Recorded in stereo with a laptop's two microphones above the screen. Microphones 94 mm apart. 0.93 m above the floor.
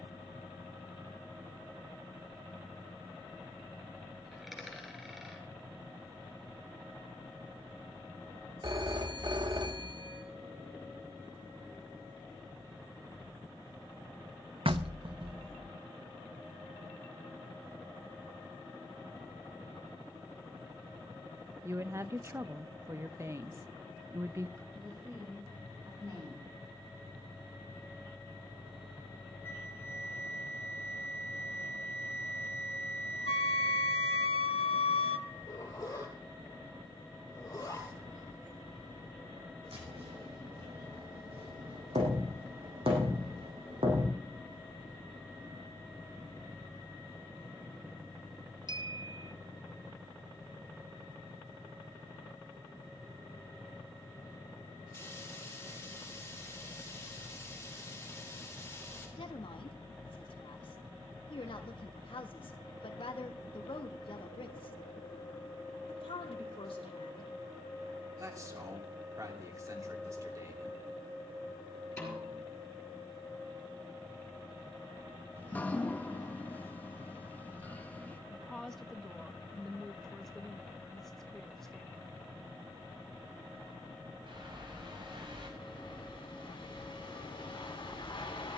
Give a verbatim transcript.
You would have your trouble for your pains. You would be free of pain. Never mind, said Giraffes. We are not looking for houses, but rather the road of yellow bricks. The pond will be close at hand. That's so, cried the eccentric Mister Damon. He paused at the door and then moved towards the window where Missus Queer was standing.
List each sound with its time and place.
4.3 s a dropped coin: centre (ahead or behind), 2 m
8.6 s a phone ringing: 50° right (ahead or behind), 0.8 m
14.7 s knocking: 70° right (ahead or behind), 0.6 m
21.6 s a woman speaking: 30° right (ahead or behind), 0.6 m
24.7 s a woman speaking: 35° right (ahead or behind), 7.5 m
29.4 s a flute: 25° left (ahead or behind), 1.5 m
33.3 s a flute: 80° left, 0.8 m
35.3 s a zipper: 35° left (ahead or behind), 8 m
39.7 s tapping: 80° right, 6 m
48.7 s a clink: 50° right (ahead or behind), 0.8 m
54.9 s frying: 25° left (ahead or behind), 3 m
59.2 s a woman speaking: 65° left (ahead or behind), 1.6 m
65.9 s a woman speaking: 75° left (ahead or behind), 3 m
68.2 s a man speaking: 35° right (ahead or behind), 3 m
72.0 s a snare drum: 15° left (ahead or behind), 3.5 m
75.4 s dripping: 20° left (ahead or behind), 1.4 m
78.3 s a woman speaking: 5° left (ahead or behind), 0.8 m
84.3 s a bird: 60° right (ahead or behind), 7 m
85.6 s a bird: 60° left (ahead or behind), 2.5 m